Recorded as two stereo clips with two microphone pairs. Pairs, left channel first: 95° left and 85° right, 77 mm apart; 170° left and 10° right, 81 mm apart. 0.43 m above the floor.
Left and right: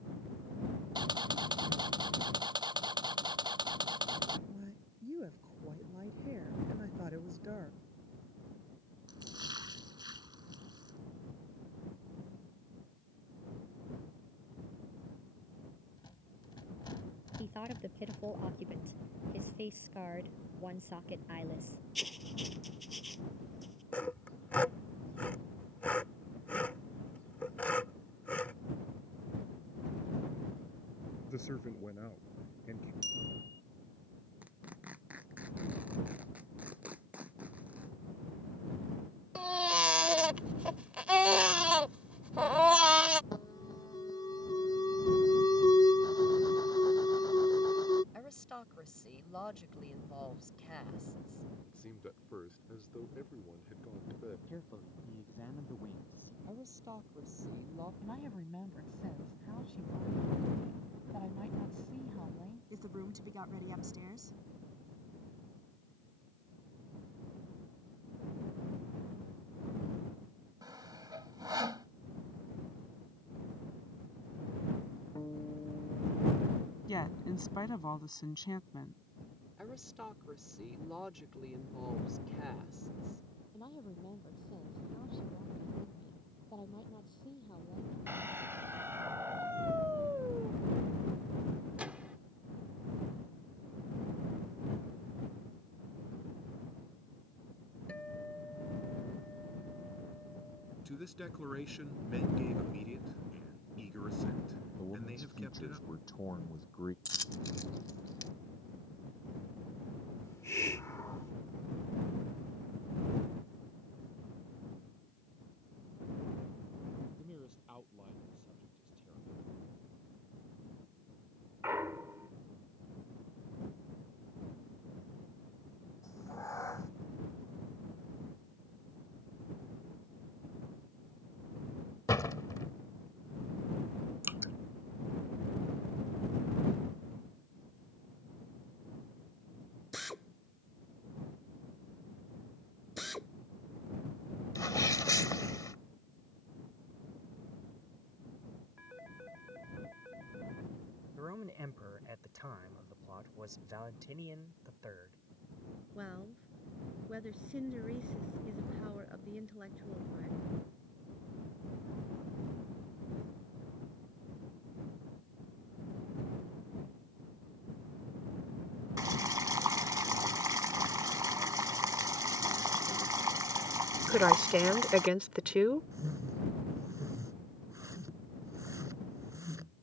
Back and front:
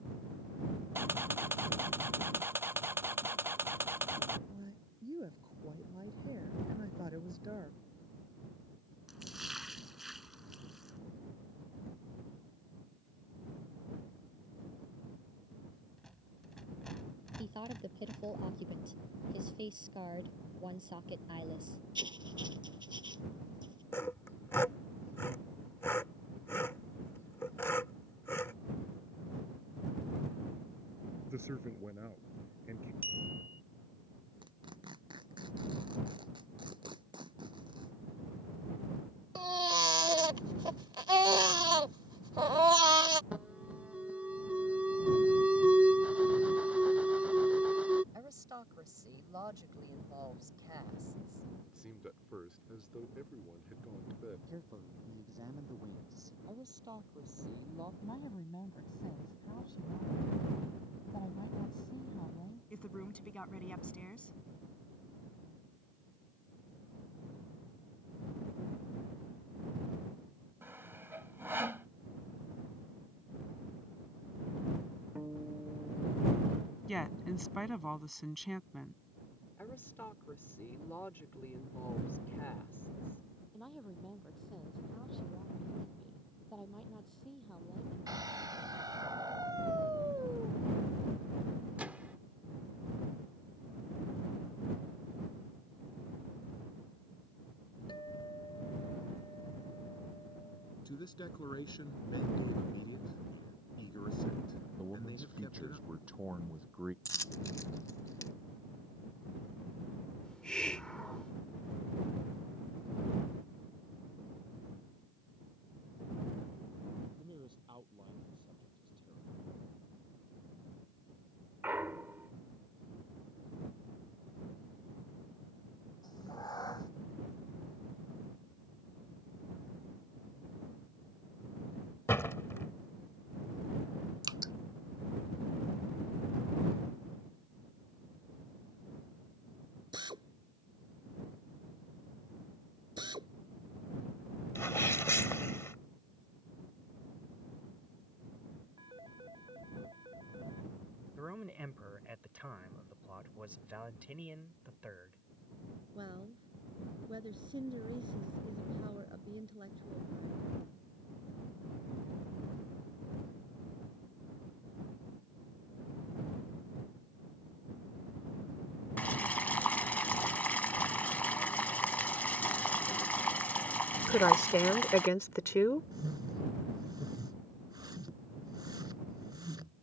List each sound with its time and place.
0.9 s a camera shutter: 70° right
4.5 s a woman speaking: 40° right
9.1 s a splash: 95° right
16.0 s a rattle: 90° left
17.4 s a woman speaking: 25° right
21.9 s writing: 5° left
23.9 s sawing: 145° left
31.3 s a man speaking: 45° left
33.0 s a clink: 75° right
34.4 s tearing paper: 15° right
39.4 s a baby crying: 15° right
43.3 s an alarm: 65° left
48.1 s a woman speaking: 15° left
51.6 s a man speaking: 55° left
54.5 s a man speaking: 30° left
56.5 s a woman speaking: 45° right
58.0 s a woman speaking: 175° left
62.7 s a woman speaking: 115° right
70.6 s sawing: 70° right
75.2 s a guitar: 60° left
76.9 s a woman speaking: 80° left
79.6 s a woman speaking: 165° right
83.5 s a woman speaking: 85° left
88.1 s a scream: 35° right
91.8 s a microwave: 50° right
97.9 s a guitar: 170° left
100.8 s a man speaking: 175° right
104.8 s a man speaking: 65° left
107.0 s a dropped coin: 125° left
110.2 s a hiss: 100° left
117.2 s a man speaking: 5° right
121.6 s a clunk: 60° right
126.0 s a cat meowing: 140° left
132.1 s a door slam: 120° left
134.2 s dripping: 25° right
139.9 s a drill: 5° left
144.6 s a sneeze: 120° left
148.8 s a phone ringing: 15° right
151.2 s a man speaking: 75° right
155.9 s a woman speaking: 10° right
169.0 s boiling: 125° right
174.1 s a woman speaking: 155° right
175.9 s a whoosh: 40° right